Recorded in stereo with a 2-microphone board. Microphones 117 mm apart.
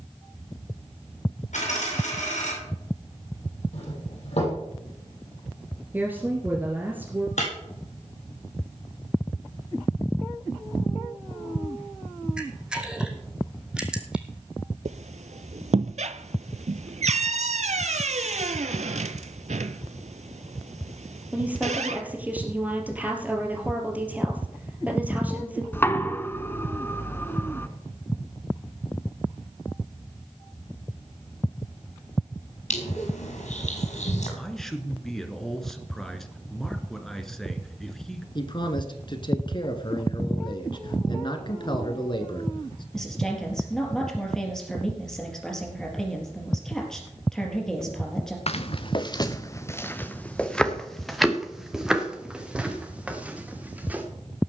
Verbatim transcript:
Kersley were the last word. When he spoke of the execution, he wanted to pass over the horrible details, but Natasha insisted. I shouldn't be at all surprised. Mark what I say. If he... He promised to take care of her in her old age, and not compel her to labor. Missus Jenkins, not much more famous for meekness in expressing her opinions than was Ketch, turned her gaze upon that gentleman.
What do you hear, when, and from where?
1.5 s a dropped coin: 85° left, 7 m
3.7 s a doorbell: 60° left (ahead or behind), 7 m
5.9 s a woman speaking: 15° right (ahead or behind), 2 m
7.4 s breaking glass: 80° left, 6.5 m
12.4 s a camera shutter: 10° right (ahead or behind), 1.7 m
14.8 s a squeak: 80° right, 0.5 m
21.3 s a woman speaking: 15° right (ahead or behind), 3 m
25.7 s knocking: 20° left (ahead or behind), 0.7 m
32.7 s crushing: 80° left, 5 m
34.4 s a man speaking: 5° left (ahead or behind), 1.6 m
38.4 s a man speaking: 40° left (ahead or behind), 1.5 m
42.9 s a woman speaking: 5° left (ahead or behind), 3.5 m
48.5 s footsteps: 60° left (ahead or behind), 1.0 m; by 54.0 s 15° right (ahead or behind), 3.5 m